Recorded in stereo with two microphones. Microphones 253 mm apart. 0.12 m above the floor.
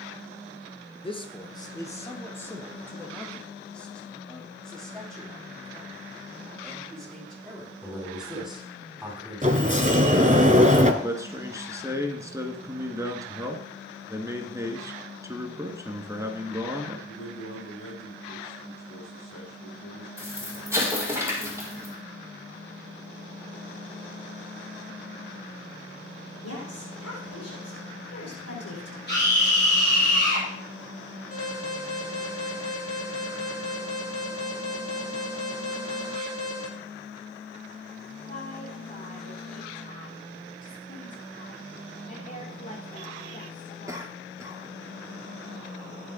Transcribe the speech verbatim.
This force is somewhat similar to the mountain beast of Saskatchewan and is a terror. What is this? But strange to say, instead of coming down to help, they made haste to reproach him for having gone. Yes, have patience. There's plenty of time.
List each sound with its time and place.
1.0 s a man speaking: 25° left (ahead or behind), 1.6 m; by 7.7 s centre (ahead or behind), 9 m
7.8 s a man speaking: centre (ahead or behind), 9 m
9.4 s a sliding door: 30° right (ahead or behind), 1.1 m
11.0 s a man speaking: 10° right (ahead or behind), 1.8 m
17.1 s a man speaking: 65° left (ahead or behind), 7 m
20.2 s an explosion: 10° right (ahead or behind), 4.5 m
26.4 s a woman speaking: 75° left (ahead or behind), 6.5 m
29.1 s a scream: 45° left (ahead or behind), 3.5 m
31.3 s an alarm: 60° left (ahead or behind), 3.5 m
38.3 s a woman speaking: 35° left (ahead or behind), 5 m
43.9 s a cough: 10° right (ahead or behind), 3 m